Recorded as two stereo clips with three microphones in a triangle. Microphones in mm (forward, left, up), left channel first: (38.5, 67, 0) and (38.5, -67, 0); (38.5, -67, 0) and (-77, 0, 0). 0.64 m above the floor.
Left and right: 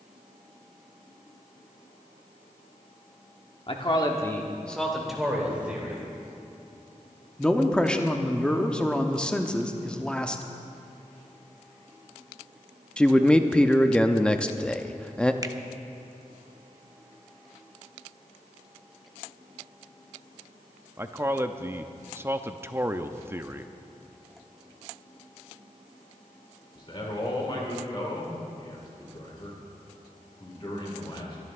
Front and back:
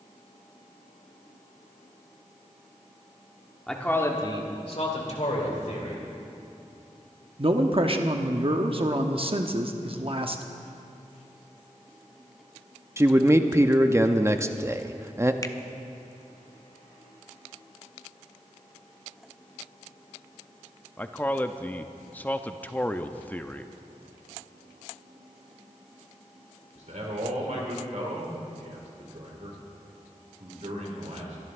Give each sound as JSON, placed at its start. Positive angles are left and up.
{"t": 3.7, "sound": "a man speaking", "azimuth_deg": 55, "distance_m": 1.4}
{"t": 7.4, "sound": "a man speaking", "azimuth_deg": 170, "distance_m": 0.9}
{"t": 13.0, "sound": "a man speaking", "azimuth_deg": 160, "distance_m": 0.6}
{"t": 15.4, "sound": "a finger snap", "azimuth_deg": -65, "distance_m": 0.6}
{"t": 21.0, "sound": "a man speaking", "azimuth_deg": -80, "distance_m": 0.5}
{"t": 26.8, "sound": "a man speaking", "azimuth_deg": 135, "distance_m": 2.5}